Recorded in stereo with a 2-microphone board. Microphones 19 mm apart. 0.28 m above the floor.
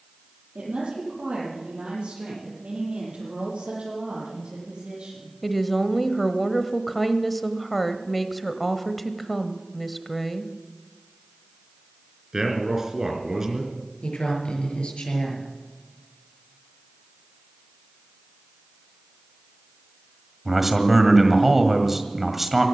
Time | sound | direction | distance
0.6 | a woman speaking | 80° right | 8.5 m
5.4 | a woman speaking | 5° left (ahead or behind) | 1.0 m
12.3 | a man speaking | 30° right (ahead or behind) | 3 m
14.0 | a woman speaking | 75° left (ahead or behind) | 6 m
20.4 | a man speaking | 10° right (ahead or behind) | 1.8 m